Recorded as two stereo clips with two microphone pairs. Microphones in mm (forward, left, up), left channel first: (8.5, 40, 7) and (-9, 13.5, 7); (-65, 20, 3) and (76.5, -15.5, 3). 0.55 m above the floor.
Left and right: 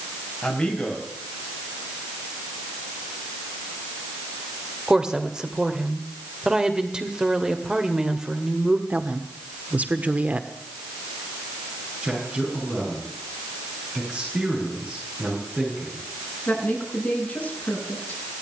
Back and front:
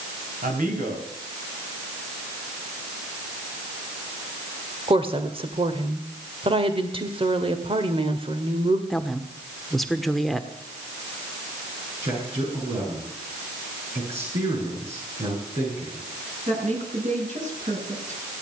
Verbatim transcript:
Amigos. Of course I would support him, but I had been too thoroughly a party man for a new move. Tell him, whispered Juliet. Chapter eleven. Experience from thinking. That makes the day just perfect.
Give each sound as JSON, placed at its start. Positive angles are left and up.
{"t": 0.4, "sound": "a man speaking", "azimuth_deg": -5, "distance_m": 5.0}
{"t": 4.9, "sound": "a woman speaking", "azimuth_deg": -60, "distance_m": 1.9}
{"t": 8.9, "sound": "a woman speaking", "azimuth_deg": -105, "distance_m": 1.4}
{"t": 12.0, "sound": "a man speaking", "azimuth_deg": -55, "distance_m": 7.5}
{"t": 16.5, "sound": "a woman speaking", "azimuth_deg": 15, "distance_m": 7.5}